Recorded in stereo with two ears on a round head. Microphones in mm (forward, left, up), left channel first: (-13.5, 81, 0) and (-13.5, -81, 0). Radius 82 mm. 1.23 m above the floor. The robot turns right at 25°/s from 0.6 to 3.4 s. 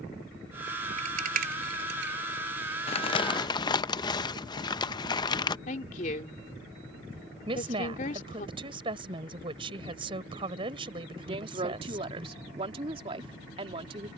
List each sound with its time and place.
1.0 s a rattle: 45° right (ahead or behind); by 2.1 s 75° right (ahead or behind)
2.9 s crumpling: 35° left (ahead or behind); by 5.6 s 25° left (ahead or behind)
5.7 s a woman speaking: 45° left (ahead or behind)
7.5 s a woman speaking: 30° right (ahead or behind)
11.3 s a woman speaking: 30° right (ahead or behind)